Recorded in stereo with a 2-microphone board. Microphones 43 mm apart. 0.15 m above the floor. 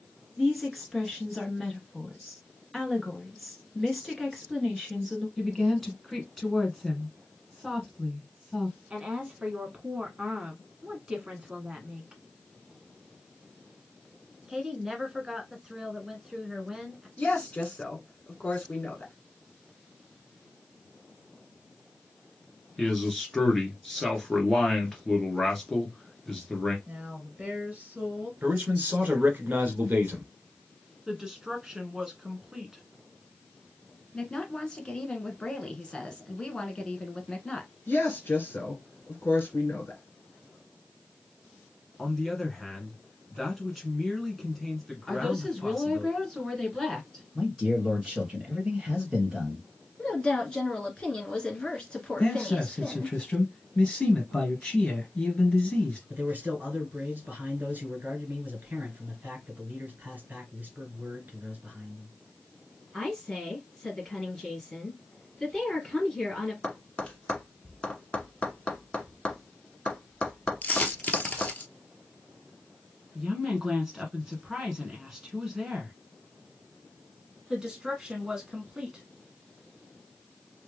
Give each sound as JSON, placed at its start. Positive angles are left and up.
{"t": 0.4, "sound": "a woman speaking", "side_deg": -5, "distance_m": 1.9}
{"t": 5.4, "sound": "a woman speaking", "side_deg": 5, "distance_m": 1.5}
{"t": 8.9, "sound": "a woman speaking", "side_deg": -30, "distance_m": 1.4}
{"t": 14.5, "sound": "a woman speaking", "side_deg": -10, "distance_m": 1.3}
{"t": 17.2, "sound": "a woman speaking", "side_deg": 30, "distance_m": 1.5}
{"t": 22.8, "sound": "a man speaking", "side_deg": 5, "distance_m": 1.9}
{"t": 26.9, "sound": "a woman speaking", "side_deg": -30, "distance_m": 1.5}
{"t": 28.4, "sound": "a man speaking", "side_deg": -50, "distance_m": 1.7}
{"t": 31.1, "sound": "a woman speaking", "side_deg": -15, "distance_m": 1.2}
{"t": 34.1, "sound": "a woman speaking", "side_deg": 15, "distance_m": 1.3}
{"t": 37.9, "sound": "a woman speaking", "side_deg": 50, "distance_m": 2.5}
{"t": 42.0, "sound": "a man speaking", "side_deg": 0, "distance_m": 1.6}
{"t": 45.1, "sound": "a woman speaking", "side_deg": 5, "distance_m": 2.0}
{"t": 47.4, "sound": "a man speaking", "side_deg": -15, "distance_m": 1.9}
{"t": 50.0, "sound": "a woman speaking", "side_deg": 20, "distance_m": 1.7}
{"t": 52.2, "sound": "a man speaking", "side_deg": 20, "distance_m": 2.0}
{"t": 56.1, "sound": "a man speaking", "side_deg": -45, "distance_m": 2.5}
{"t": 62.9, "sound": "a woman speaking", "side_deg": 5, "distance_m": 2.5}
{"t": 66.6, "sound": "tapping", "side_deg": 25, "distance_m": 1.3}
{"t": 70.6, "sound": "a dropped coin", "side_deg": 40, "distance_m": 0.9}
{"t": 73.2, "sound": "a woman speaking", "side_deg": -15, "distance_m": 1.4}
{"t": 77.5, "sound": "a woman speaking", "side_deg": -20, "distance_m": 1.0}